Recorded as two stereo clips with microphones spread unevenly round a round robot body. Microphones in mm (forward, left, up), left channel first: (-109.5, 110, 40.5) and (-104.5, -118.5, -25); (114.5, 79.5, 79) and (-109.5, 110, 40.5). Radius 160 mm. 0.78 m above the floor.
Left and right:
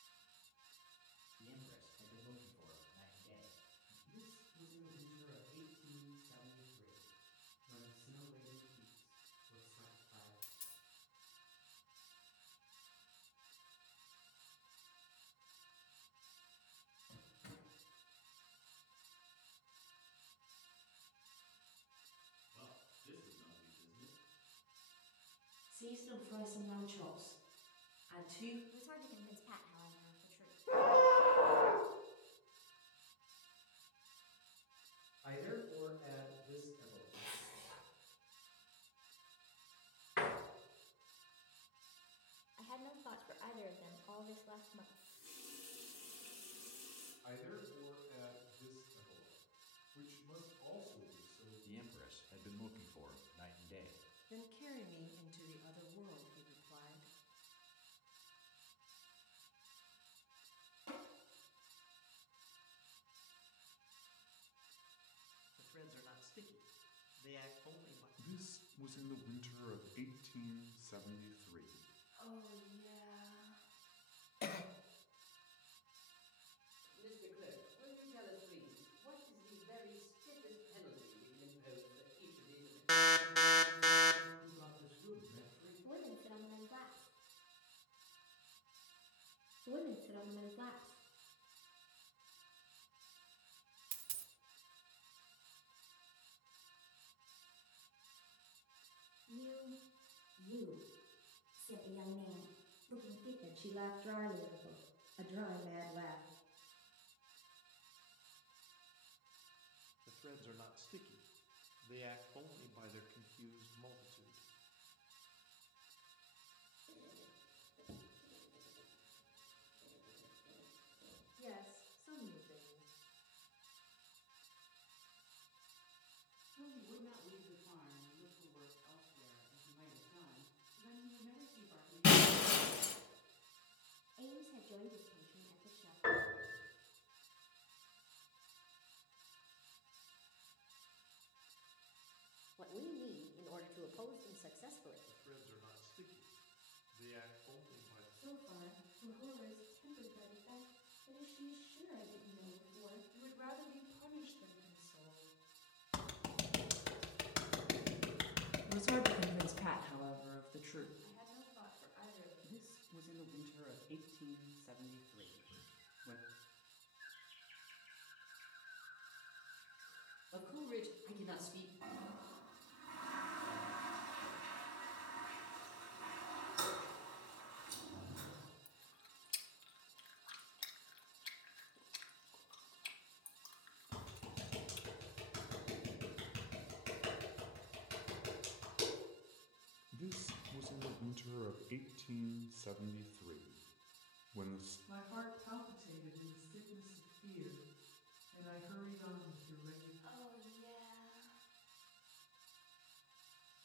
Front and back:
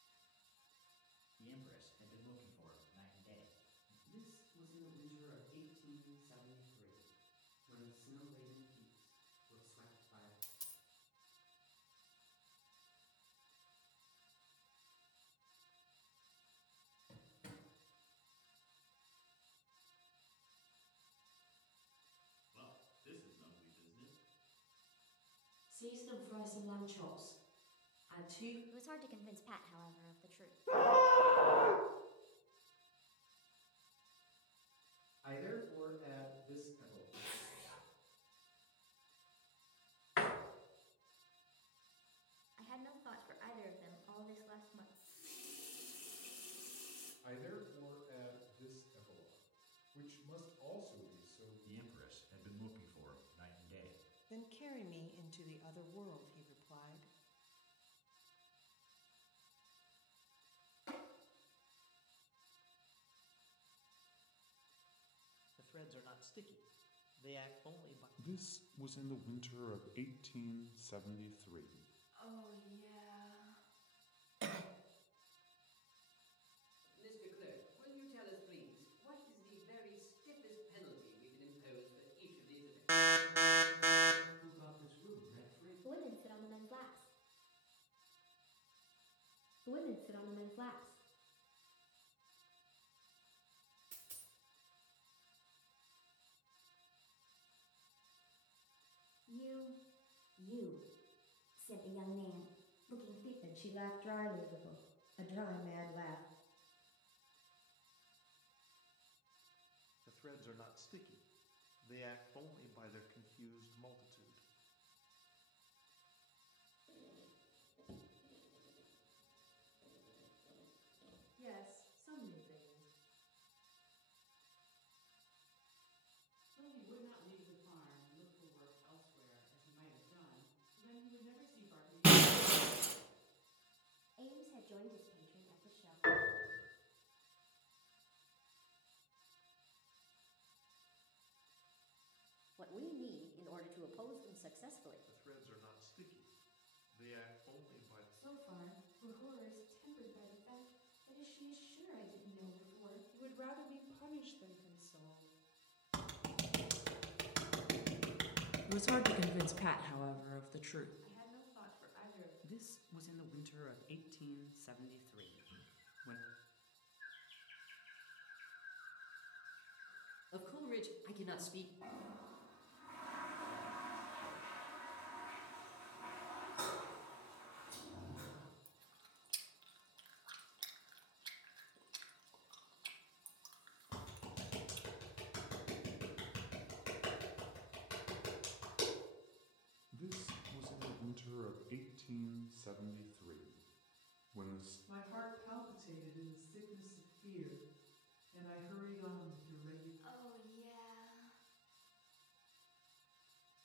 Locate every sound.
1.4 s a man speaking: 30° right, 1.1 m; by 4.0 s 15° right, 5 m
4.0 s a man speaking: 35° right, 2.5 m
10.4 s a dropped coin: 65° left, 1.0 m
17.1 s a drawer: 50° left, 2 m
22.5 s a man speaking: straight ahead, 3.5 m
25.7 s a woman speaking: 50° right, 4 m
28.7 s a woman speaking: 85° left, 0.9 m
30.7 s a scream: 25° left, 0.9 m
35.2 s a man speaking: 25° right, 4 m
37.1 s a zipper: 20° right, 3.5 m
40.2 s a door slam: 25° left, 1.3 m
42.6 s a woman speaking: 165° left, 1.0 m
45.0 s a running tap: 15° left, 1.7 m
47.2 s a man speaking: 40° left, 2 m
51.6 s a man speaking: 165° left, 1.3 m
54.3 s a woman speaking: 50° left, 0.7 m
60.9 s tapping: 50° right, 4 m
65.6 s a man speaking: 65° left, 0.8 m
68.2 s a man speaking: 60° left, 0.6 m
72.1 s a woman speaking: 20° right, 4 m
74.4 s a cough: 150° left, 0.9 m
76.8 s a man speaking: 15° right, 2.5 m
82.9 s an alarm: 145° right, 0.8 m
84.4 s a woman speaking: 50° right, 2.5 m
85.8 s a woman speaking: 80° left, 1.7 m
89.7 s a woman speaking: 45° right, 0.6 m
93.9 s a dropped coin: 100° right, 0.5 m
99.3 s a woman speaking: 45° right, 1.4 m
103.4 s a woman speaking: 65° right, 0.6 m
110.1 s a man speaking: 90° right, 0.5 m
116.9 s a squeak: 55° right, 0.5 m
121.4 s a woman speaking: 140° left, 1.4 m
126.6 s a woman speaking: 5° right, 3 m
132.0 s breaking glass: 85° left, 1.9 m
134.2 s a woman speaking: 115° right, 1.1 m
136.0 s a piano: 5° left, 1.7 m
142.6 s a woman speaking: 160° right, 0.8 m
145.1 s a man speaking: 35° right, 1.1 m
148.1 s a woman speaking: 10° right, 3 m
153.1 s a woman speaking: 60° left, 1.5 m
155.9 s a clap: 140° left, 0.9 m
158.7 s a woman speaking: 35° left, 0.7 m
161.0 s a woman speaking: 15° left, 1.6 m
162.4 s a man speaking: 5° right, 0.6 m
165.2 s a bird: 25° right, 1.9 m
170.3 s a man speaking: 30° left, 1.2 m
171.8 s a toilet flushing: 95° right, 0.9 m
178.7 s chewing: 100° left, 0.7 m
183.9 s a clap: 45° right, 2.5 m
189.9 s a man speaking: 130° right, 0.6 m
194.9 s a woman speaking: 50° right, 2.5 m
200.0 s a woman speaking: 20° right, 1.4 m